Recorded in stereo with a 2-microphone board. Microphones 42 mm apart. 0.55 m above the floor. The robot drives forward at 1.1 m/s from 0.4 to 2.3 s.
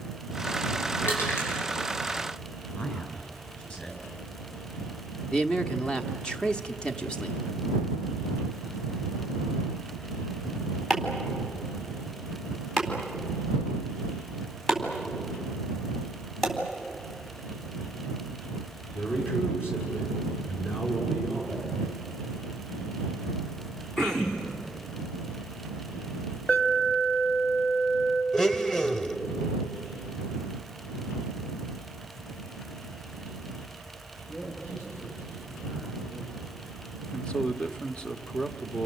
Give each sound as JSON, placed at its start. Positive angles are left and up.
{"t": 1.1, "sound": "crushing", "side_deg": 65, "distance_m": 9.5}
{"t": 2.7, "sound": "a man speaking", "side_deg": 35, "distance_m": 6.5}
{"t": 5.3, "sound": "a man speaking", "side_deg": 25, "distance_m": 1.1}
{"t": 10.9, "sound": "chopping", "side_deg": 5, "distance_m": 4.0}
{"t": 18.9, "sound": "a man speaking", "side_deg": 60, "distance_m": 6.0}
{"t": 24.0, "sound": "throat clearing", "side_deg": 15, "distance_m": 7.0}
{"t": 26.5, "sound": "an alarm", "side_deg": 25, "distance_m": 3.0}
{"t": 28.3, "sound": "a blender", "side_deg": 15, "distance_m": 1.1}
{"t": 34.3, "sound": "a man speaking", "side_deg": 70, "distance_m": 8.5}
{"t": 37.1, "sound": "a man speaking", "side_deg": 25, "distance_m": 1.1}